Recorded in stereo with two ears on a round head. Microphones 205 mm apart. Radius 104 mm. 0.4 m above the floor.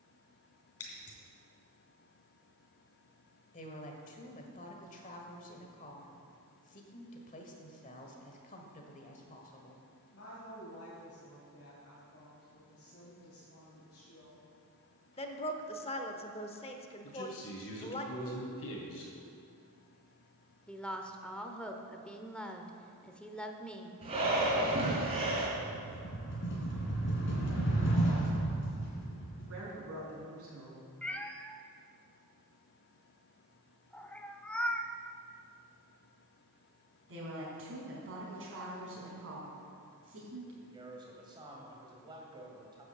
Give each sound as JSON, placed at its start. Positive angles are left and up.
{"t": 0.8, "sound": "scissors", "side_deg": 70, "distance_m": 4.0}
{"t": 3.5, "sound": "a woman speaking", "side_deg": 30, "distance_m": 1.4}
{"t": 10.1, "sound": "a woman speaking", "side_deg": 50, "distance_m": 2.5}
{"t": 15.2, "sound": "a woman speaking", "side_deg": 25, "distance_m": 0.8}
{"t": 17.0, "sound": "a man speaking", "side_deg": 65, "distance_m": 3.5}
{"t": 20.7, "sound": "a woman speaking", "side_deg": 5, "distance_m": 0.9}
{"t": 24.0, "sound": "breathing", "side_deg": -30, "distance_m": 4.5}
{"t": 25.6, "sound": "a rattle", "side_deg": 50, "distance_m": 3.0}
{"t": 29.5, "sound": "a woman speaking", "side_deg": -65, "distance_m": 4.0}
{"t": 31.0, "sound": "a cat meowing", "side_deg": 5, "distance_m": 0.5}
{"t": 37.1, "sound": "a woman speaking", "side_deg": -60, "distance_m": 4.0}
{"t": 40.6, "sound": "a man speaking", "side_deg": -20, "distance_m": 1.9}